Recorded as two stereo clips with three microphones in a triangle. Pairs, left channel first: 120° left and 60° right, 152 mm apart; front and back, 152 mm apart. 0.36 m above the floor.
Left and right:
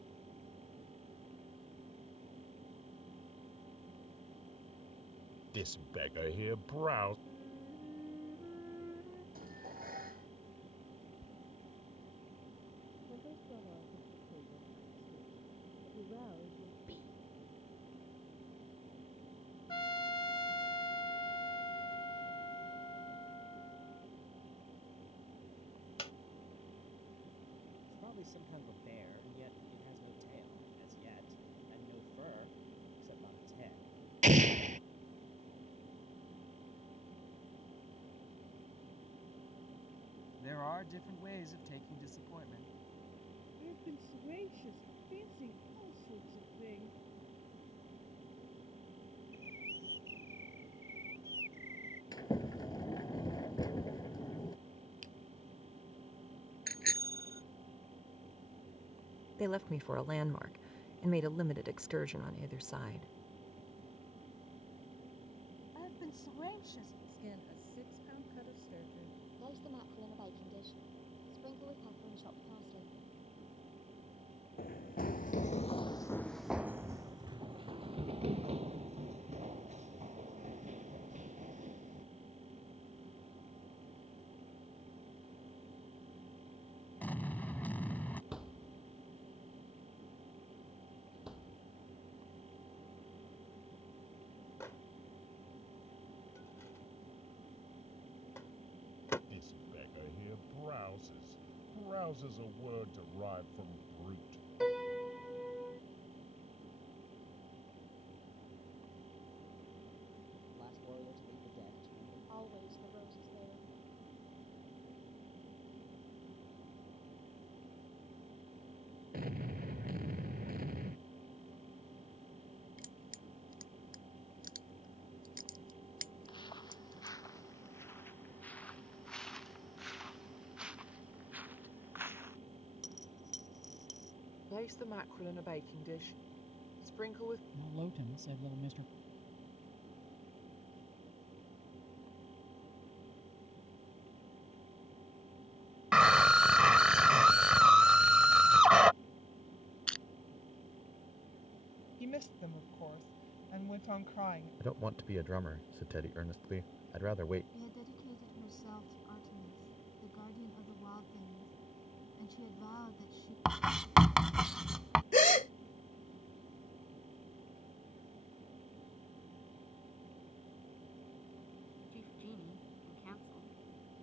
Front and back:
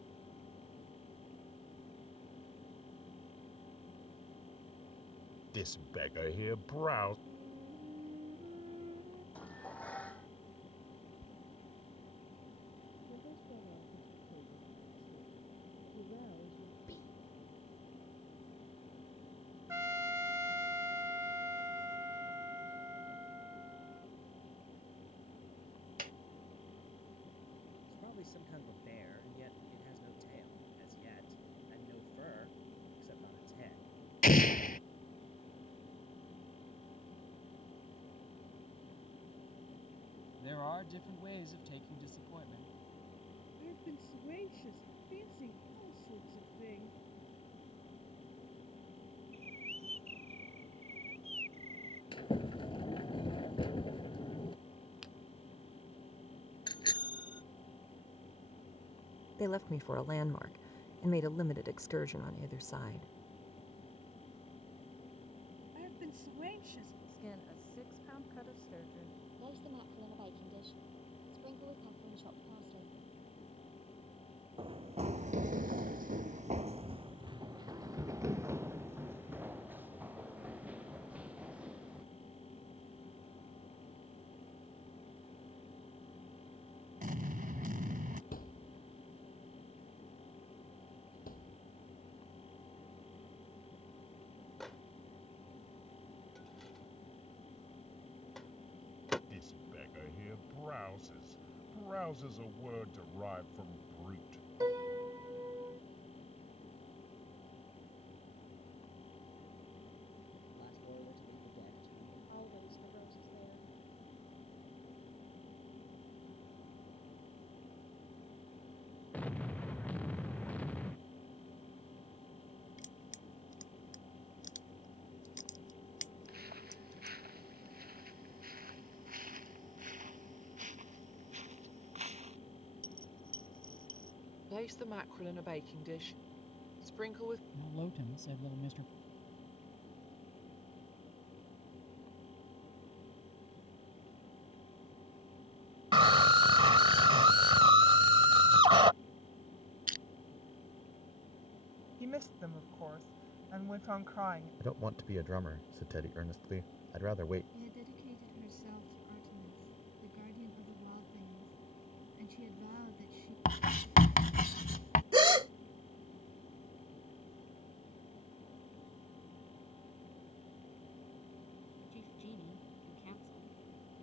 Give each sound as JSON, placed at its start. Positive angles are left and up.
{"t": 5.5, "sound": "a man speaking", "azimuth_deg": -35}
{"t": 7.3, "sound": "a flute", "azimuth_deg": -130}
{"t": 9.3, "sound": "dishes clattering", "azimuth_deg": -80}
{"t": 11.2, "sound": "a squeak", "azimuth_deg": 130}
{"t": 13.1, "sound": "a woman speaking", "azimuth_deg": 15}
{"t": 16.9, "sound": "whispering", "azimuth_deg": -15}
{"t": 19.7, "sound": "a trumpet", "azimuth_deg": 125}
{"t": 26.0, "sound": "a squeak", "azimuth_deg": 170}
{"t": 27.9, "sound": "a man speaking", "azimuth_deg": -20}
{"t": 34.2, "sound": "an explosion", "azimuth_deg": -25}
{"t": 40.4, "sound": "a man speaking", "azimuth_deg": 55}
{"t": 43.6, "sound": "a woman speaking", "azimuth_deg": -25}
{"t": 49.3, "sound": "a bird", "azimuth_deg": -130}
{"t": 52.1, "sound": "a sliding door", "azimuth_deg": 55}
{"t": 55.0, "sound": "a finger snap", "azimuth_deg": -95}
{"t": 56.7, "sound": "a bicycle bell", "azimuth_deg": -60}
{"t": 59.4, "sound": "a woman speaking", "azimuth_deg": 15}
{"t": 65.8, "sound": "a woman speaking", "azimuth_deg": 180}
{"t": 67.1, "sound": "a woman speaking", "azimuth_deg": -85}
{"t": 69.4, "sound": "a woman speaking", "azimuth_deg": -125}
{"t": 74.6, "sound": "running footsteps", "azimuth_deg": 125}
{"t": 87.0, "sound": "an explosion", "azimuth_deg": -160}
{"t": 88.3, "sound": "a thud", "azimuth_deg": 25}
{"t": 94.6, "sound": "a microwave", "azimuth_deg": 85}
{"t": 99.3, "sound": "a man speaking", "azimuth_deg": -95}
{"t": 104.6, "sound": "a piano", "azimuth_deg": -145}
{"t": 110.5, "sound": "a man speaking", "azimuth_deg": 0}
{"t": 112.3, "sound": "a woman speaking", "azimuth_deg": 0}
{"t": 119.1, "sound": "an explosion", "azimuth_deg": -80}
{"t": 122.8, "sound": "crushing", "azimuth_deg": -35}
{"t": 126.3, "sound": "footsteps", "azimuth_deg": 180}
{"t": 132.8, "sound": "a dropped coin", "azimuth_deg": 30}
{"t": 134.5, "sound": "a woman speaking", "azimuth_deg": 95}
{"t": 137.5, "sound": "a man speaking", "azimuth_deg": -30}
{"t": 145.9, "sound": "a scream", "azimuth_deg": -140}
{"t": 149.9, "sound": "crushing", "azimuth_deg": -155}
{"t": 152.0, "sound": "a woman speaking", "azimuth_deg": 110}
{"t": 154.6, "sound": "a man speaking", "azimuth_deg": -125}
{"t": 157.5, "sound": "a woman speaking", "azimuth_deg": -175}
{"t": 163.4, "sound": "writing", "azimuth_deg": 25}
{"t": 165.1, "sound": "a gasp", "azimuth_deg": 130}
{"t": 171.9, "sound": "a woman speaking", "azimuth_deg": 40}